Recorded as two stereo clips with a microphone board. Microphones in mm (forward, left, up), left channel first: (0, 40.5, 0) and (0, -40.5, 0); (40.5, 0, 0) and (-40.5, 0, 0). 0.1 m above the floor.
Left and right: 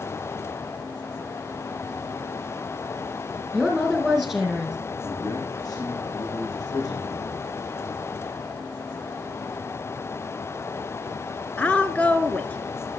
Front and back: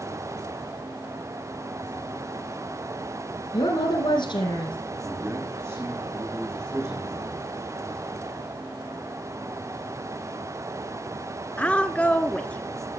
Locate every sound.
3.5 s a woman speaking: straight ahead, 4.5 m
5.0 s a man speaking: 125° left, 6.5 m
11.6 s a woman speaking: 45° left, 1.1 m